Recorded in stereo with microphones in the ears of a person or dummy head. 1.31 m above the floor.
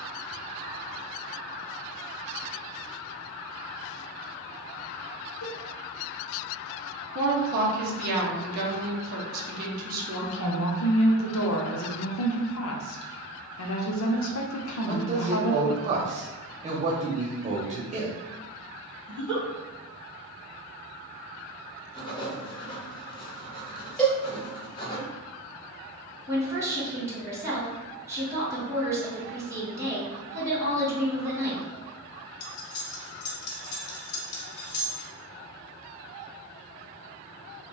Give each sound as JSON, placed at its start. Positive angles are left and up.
{"t": 5.4, "sound": "a cowbell", "side_deg": 75, "distance_m": 0.6}
{"t": 7.2, "sound": "a woman speaking", "side_deg": -40, "distance_m": 0.6}
{"t": 10.2, "sound": "a woman speaking", "side_deg": 70, "distance_m": 0.6}
{"t": 14.8, "sound": "a man speaking", "side_deg": -35, "distance_m": 0.7}
{"t": 19.1, "sound": "a giggle", "side_deg": -15, "distance_m": 1.4}
{"t": 21.9, "sound": "writing", "side_deg": 25, "distance_m": 1.1}
{"t": 24.0, "sound": "a cowbell", "side_deg": 5, "distance_m": 1.0}
{"t": 26.3, "sound": "a woman speaking", "side_deg": -10, "distance_m": 1.4}
{"t": 32.4, "sound": "cutlery clinking", "side_deg": 45, "distance_m": 0.7}